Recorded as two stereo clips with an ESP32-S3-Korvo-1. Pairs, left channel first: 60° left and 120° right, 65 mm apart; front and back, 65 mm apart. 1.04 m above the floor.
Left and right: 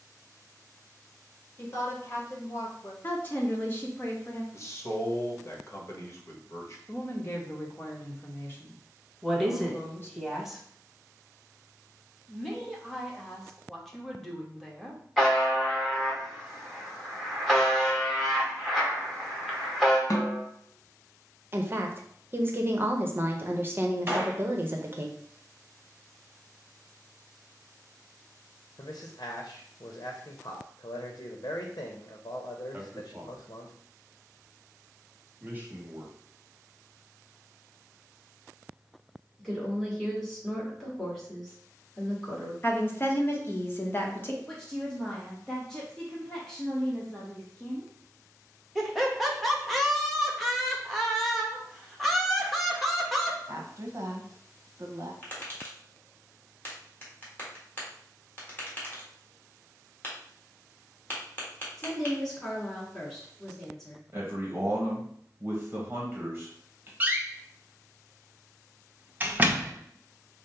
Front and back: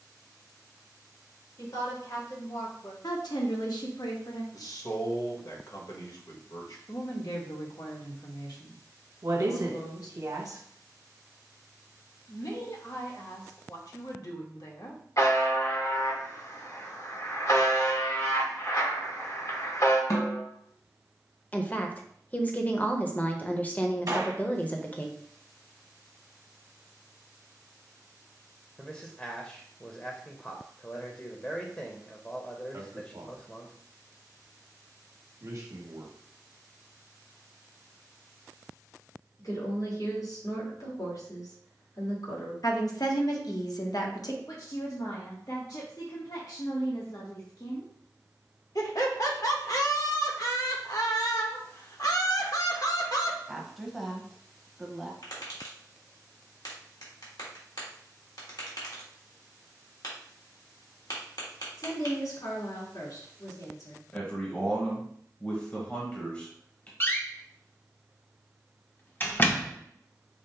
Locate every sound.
1.6 s a woman speaking: straight ahead, 1.7 m; by 2.9 s 30° left, 1.2 m
3.0 s a woman speaking: straight ahead, 1.1 m
4.5 s a man speaking: 15° left, 1.3 m
6.9 s a woman speaking: 5° left, 1.2 m
9.2 s a woman speaking: 150° left, 1.2 m
12.3 s a woman speaking: 25° right, 1.2 m
15.2 s a buzzer: 25° right, 1.3 m
20.1 s a snare drum: 30° left, 1.4 m
21.5 s a woman speaking: 65° right, 0.8 m
24.1 s a gunshot: 175° right, 1.4 m
28.8 s a man speaking: 70° left, 0.7 m
32.7 s a man speaking: straight behind, 1.2 m
39.4 s a woman speaking: 25° right, 2.5 m
42.6 s a woman speaking: 5° left, 0.9 m
44.5 s a woman speaking: 20° right, 0.9 m
48.8 s laughter: 30° right, 1.1 m
53.5 s a woman speaking: 95° right, 1.0 m
55.2 s tapping: straight ahead, 1.6 m
61.8 s a woman speaking: 25° right, 2.5 m
64.1 s a man speaking: 60° right, 1.2 m
67.0 s a door slam: 60° right, 0.7 m